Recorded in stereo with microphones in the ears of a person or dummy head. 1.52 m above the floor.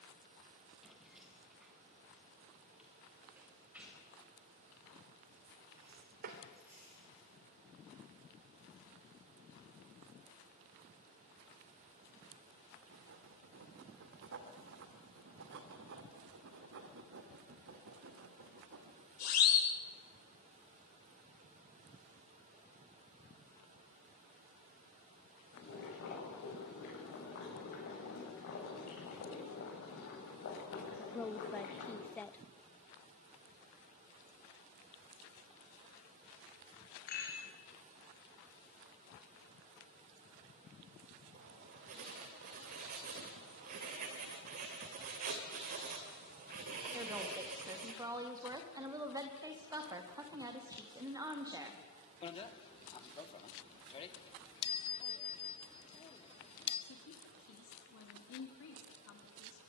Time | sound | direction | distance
0.8 | keys jangling | centre (ahead or behind) | 1.5 m
6.2 | tapping | 45° right (ahead or behind) | 2.5 m
12.8 | writing | 55° right (ahead or behind) | 1.8 m
19.2 | a siren | 50° left (ahead or behind) | 6.5 m
25.5 | boiling | 60° left (ahead or behind) | 8.5 m
31.0 | a woman speaking | 10° left (ahead or behind) | 0.6 m
37.1 | a rattle | 55° left (ahead or behind) | 4.5 m
41.3 | writing | 40° right (ahead or behind) | 2 m
46.9 | a woman speaking | 15° right (ahead or behind) | 3 m
52.2 | a bicycle bell | 30° left (ahead or behind) | 2.5 m
56.9 | a woman speaking | 75° left (ahead or behind) | 3.5 m